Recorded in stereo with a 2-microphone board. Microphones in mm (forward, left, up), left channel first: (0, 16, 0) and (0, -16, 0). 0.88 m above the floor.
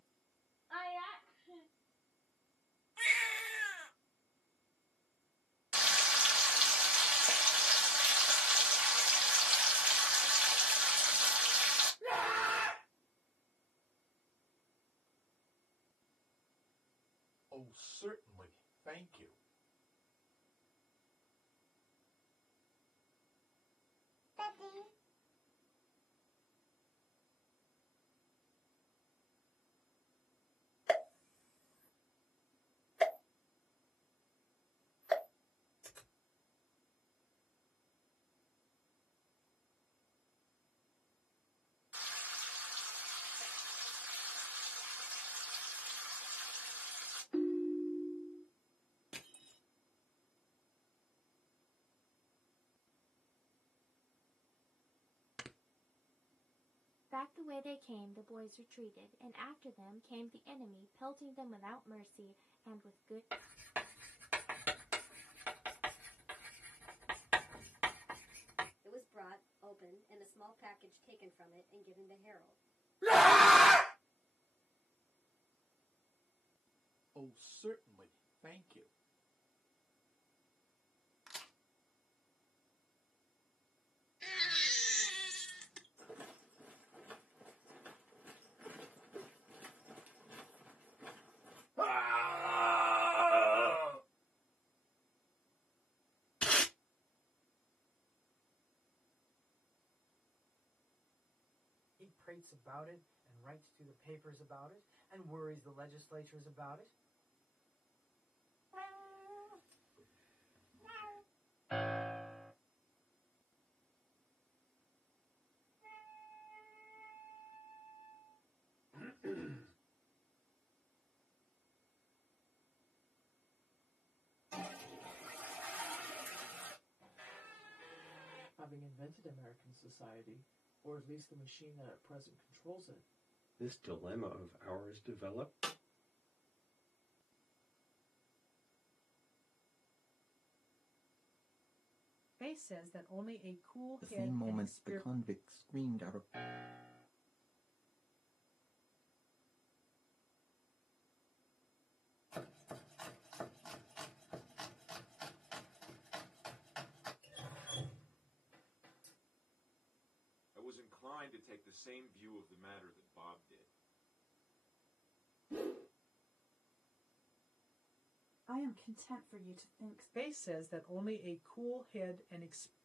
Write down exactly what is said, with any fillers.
I actually... Oh, certainly. Thank you. Daddy. Back the way they came, the boys retreated, and after them came the enemy, pelting them without mercy and with good... It was brought, opened, and a small package taken from it and given to Harold. Oh, certainly. Thank you. He prates about it and writes to the papers about it and worries the legislatures about it. Having invented American society, or at least the machine that at present controls it, this dilemma of ours developed. Face says that only a cool head. The same moment the convict screamed out of. I was inclined to take the same view of the matter that Bob did. I am content for you to think. Space says that only a cool head and experience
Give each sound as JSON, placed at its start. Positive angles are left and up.
{"t": 0.7, "sound": "a child speaking", "side_deg": -5, "distance_m": 0.7}
{"t": 3.0, "sound": "a baby crying", "side_deg": 10, "distance_m": 1.2}
{"t": 5.7, "sound": "frying", "side_deg": -40, "distance_m": 1.0}
{"t": 12.0, "sound": "a scream", "side_deg": -80, "distance_m": 2.5}
{"t": 17.5, "sound": "a woman speaking", "side_deg": -75, "distance_m": 3.0}
{"t": 24.4, "sound": "a child speaking", "side_deg": -25, "distance_m": 0.6}
{"t": 30.9, "sound": "a pop", "side_deg": 15, "distance_m": 0.8}
{"t": 35.8, "sound": "a finger snap", "side_deg": -75, "distance_m": 2.5}
{"t": 41.9, "sound": "frying", "side_deg": -60, "distance_m": 2.5}
{"t": 47.3, "sound": "a ringtone", "side_deg": -25, "distance_m": 0.6}
{"t": 49.1, "sound": "crushing", "side_deg": -25, "distance_m": 0.9}
{"t": 55.4, "sound": "snoring", "side_deg": -5, "distance_m": 0.6}
{"t": 57.1, "sound": "a woman speaking", "side_deg": -50, "distance_m": 1.0}
{"t": 63.3, "sound": "writing", "side_deg": -80, "distance_m": 1.9}
{"t": 68.8, "sound": "a woman speaking", "side_deg": -60, "distance_m": 1.7}
{"t": 73.0, "sound": "a scream", "side_deg": -10, "distance_m": 1.0}
{"t": 77.2, "sound": "a woman speaking", "side_deg": -60, "distance_m": 1.1}
{"t": 81.3, "sound": "a crack", "side_deg": -10, "distance_m": 0.8}
{"t": 84.2, "sound": "a baby crying", "side_deg": 15, "distance_m": 0.6}
{"t": 86.0, "sound": "a rattle", "side_deg": -60, "distance_m": 1.2}
{"t": 91.8, "sound": "a scream", "side_deg": -70, "distance_m": 2.5}
{"t": 96.4, "sound": "tape being pulled", "side_deg": 30, "distance_m": 1.2}
{"t": 102.0, "sound": "a man speaking", "side_deg": -70, "distance_m": 3.0}
{"t": 108.7, "sound": "a cat meowing", "side_deg": -60, "distance_m": 2.0}
{"t": 111.7, "sound": "a piano", "side_deg": 10, "distance_m": 1.1}
{"t": 115.8, "sound": "a flute", "side_deg": -80, "distance_m": 1.9}
{"t": 118.9, "sound": "throat clearing", "side_deg": -70, "distance_m": 2.5}
{"t": 124.5, "sound": "a toilet flushing", "side_deg": -85, "distance_m": 3.0}
{"t": 127.0, "sound": "a squeak", "side_deg": -70, "distance_m": 2.0}
{"t": 128.6, "sound": "a woman speaking", "side_deg": -70, "distance_m": 2.0}
{"t": 133.6, "sound": "a man speaking", "side_deg": -45, "distance_m": 1.3}
{"t": 135.6, "sound": "a snare drum", "side_deg": 0, "distance_m": 1.0}
{"t": 142.4, "sound": "a woman speaking", "side_deg": -25, "distance_m": 0.7}
{"t": 144.0, "sound": "a man speaking", "side_deg": -45, "distance_m": 0.7}
{"t": 146.3, "sound": "a piano", "side_deg": -60, "distance_m": 3.0}
{"t": 152.3, "sound": "chopping", "side_deg": 10, "distance_m": 1.2}
{"t": 157.2, "sound": "dripping", "side_deg": -60, "distance_m": 3.0}
{"t": 160.6, "sound": "a man speaking", "side_deg": -55, "distance_m": 1.7}
{"t": 165.5, "sound": "a whoosh", "side_deg": -75, "distance_m": 1.6}
{"t": 168.5, "sound": "a woman speaking", "side_deg": -70, "distance_m": 1.6}
{"t": 170.2, "sound": "a woman speaking", "side_deg": 15, "distance_m": 0.9}